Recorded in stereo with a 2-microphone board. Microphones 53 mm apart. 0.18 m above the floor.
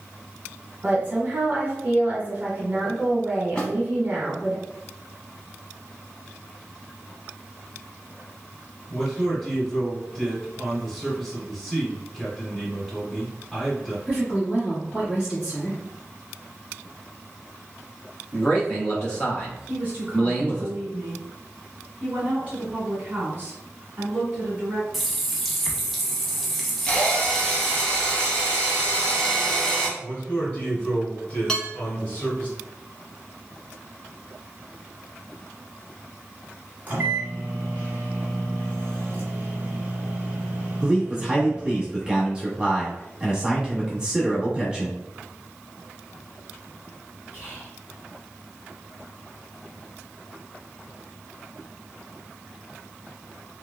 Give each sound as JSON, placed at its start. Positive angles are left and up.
{"t": 0.8, "sound": "a woman speaking", "side_deg": -30, "distance_m": 1.3}
{"t": 3.5, "sound": "a splash", "side_deg": 15, "distance_m": 1.0}
{"t": 8.9, "sound": "a man speaking", "side_deg": 10, "distance_m": 1.4}
{"t": 14.1, "sound": "a woman speaking", "side_deg": 20, "distance_m": 1.9}
{"t": 18.3, "sound": "a man speaking", "side_deg": 20, "distance_m": 1.8}
{"t": 19.7, "sound": "a woman speaking", "side_deg": -25, "distance_m": 1.8}
{"t": 24.9, "sound": "a running tap", "side_deg": 0, "distance_m": 0.8}
{"t": 26.9, "sound": "a drill", "side_deg": 15, "distance_m": 0.9}
{"t": 30.0, "sound": "a man speaking", "side_deg": 25, "distance_m": 1.9}
{"t": 31.5, "sound": "dishes clattering", "side_deg": 15, "distance_m": 0.7}
{"t": 36.9, "sound": "a microwave", "side_deg": -30, "distance_m": 1.3}
{"t": 40.8, "sound": "a man speaking", "side_deg": -15, "distance_m": 1.4}
{"t": 47.3, "sound": "whispering", "side_deg": -30, "distance_m": 1.6}